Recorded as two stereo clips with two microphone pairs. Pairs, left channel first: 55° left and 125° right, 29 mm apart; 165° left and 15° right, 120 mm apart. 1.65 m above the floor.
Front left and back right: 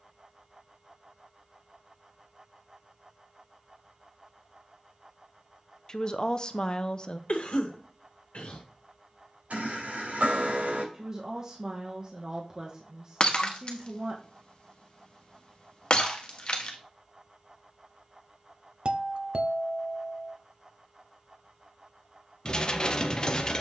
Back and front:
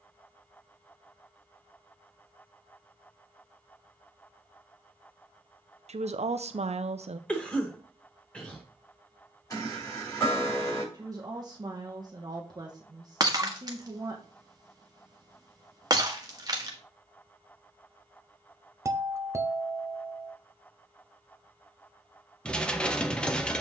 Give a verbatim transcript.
She was all smiles and she was all smiles and all pleasantness, and seemed to want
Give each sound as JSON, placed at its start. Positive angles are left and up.
{"t": 5.9, "sound": "a woman speaking", "azimuth_deg": -5, "distance_m": 0.7}
{"t": 7.3, "sound": "a cough", "azimuth_deg": 85, "distance_m": 2.0}
{"t": 9.5, "sound": "a chime", "azimuth_deg": -135, "distance_m": 4.0}
{"t": 10.9, "sound": "a woman speaking", "azimuth_deg": -65, "distance_m": 1.2}
{"t": 13.2, "sound": "breaking glass", "azimuth_deg": 25, "distance_m": 1.3}
{"t": 18.9, "sound": "a doorbell", "azimuth_deg": -80, "distance_m": 0.7}
{"t": 22.4, "sound": "dishes clattering", "azimuth_deg": 90, "distance_m": 0.7}